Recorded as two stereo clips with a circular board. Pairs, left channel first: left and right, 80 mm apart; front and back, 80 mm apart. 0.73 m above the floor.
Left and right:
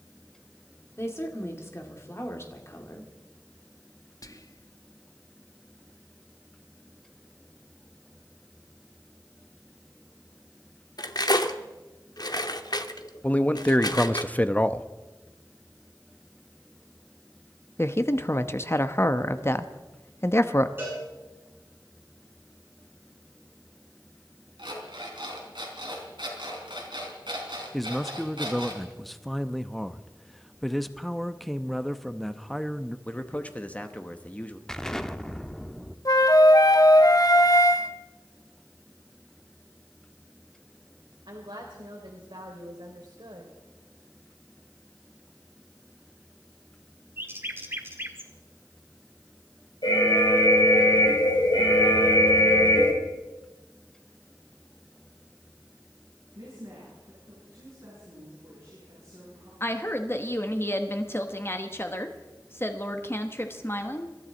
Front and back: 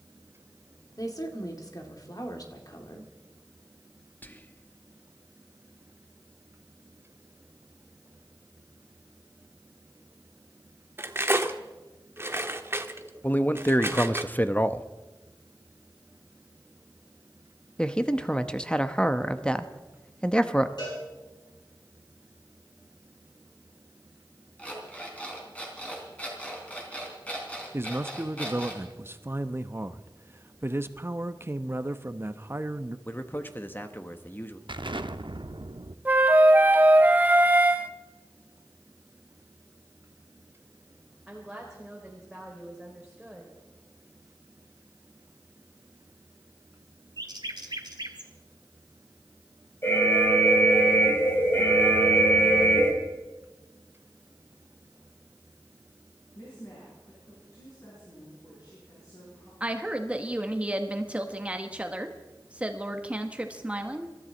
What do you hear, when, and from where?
1.0 s a woman speaking: 35° left, 2 m
4.2 s whispering: 60° left, 1.0 m
11.0 s cutlery clinking: 120° left, 1.0 m
13.2 s a man speaking: 40° left, 0.7 m
17.8 s a man speaking: 70° left, 0.8 m
20.8 s a cowbell: 30° right, 7 m
24.6 s an alarm clock: 75° right, 4 m
27.7 s a man speaking: 175° left, 0.7 m
33.1 s a man speaking: 35° left, 1.1 m
34.7 s an explosion: 170° left, 0.7 m
36.0 s a flute: 115° left, 0.9 m
41.3 s a woman speaking: 95° right, 2.5 m
47.2 s a bird: 150° right, 1.5 m
49.8 s an alarm: 60° left, 3.5 m
56.4 s a woman speaking: 40° right, 8.5 m
59.6 s a woman speaking: 115° left, 1.1 m